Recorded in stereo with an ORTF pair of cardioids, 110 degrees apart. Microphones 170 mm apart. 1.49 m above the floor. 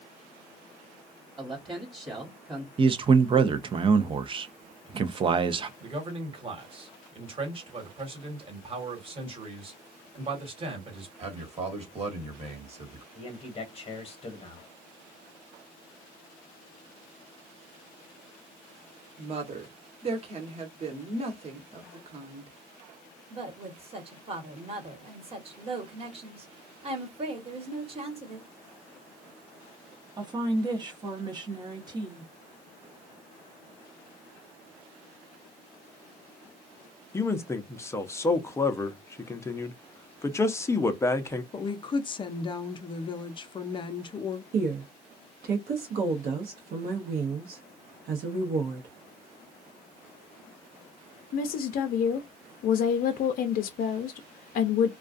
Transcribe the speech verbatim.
A left-handed shell comes... He is twin brother to my own horse. He can fly as... The governing class, entrenched by the precedent and power of centuries, and by the stamp at his... Have your father's blood in your veins, said the... The empty deck chair stood now. Mother, there can have been nothing of the kind. But with such a father and mother, and such low connections, I am afraid there is no chance of it. A fine dish for missionary tea. Humans think themselves so clever, she continued, but just see what bad can... But we could send down to the village for men to work. Here, take this gold dust from my wings as a reward. Missus W was a little indisposed, and would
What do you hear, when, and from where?
1.4 s a man speaking: 10° right, 1.3 m
2.8 s a man speaking: 30° right, 0.5 m
5.8 s a man speaking: 30° right, 1.3 m
11.2 s a man speaking: 40° right, 1.3 m
13.2 s a man speaking: 35° left, 1.0 m
19.2 s a woman speaking: 35° right, 1.2 m
23.3 s a woman speaking: 35° right, 1.3 m
30.2 s a woman speaking: 25° right, 0.9 m
37.1 s a man speaking: 15° left, 0.6 m
41.5 s a woman speaking: 30° left, 0.6 m
44.5 s a woman speaking: 60° right, 0.8 m
51.3 s a woman speaking: 55° left, 0.5 m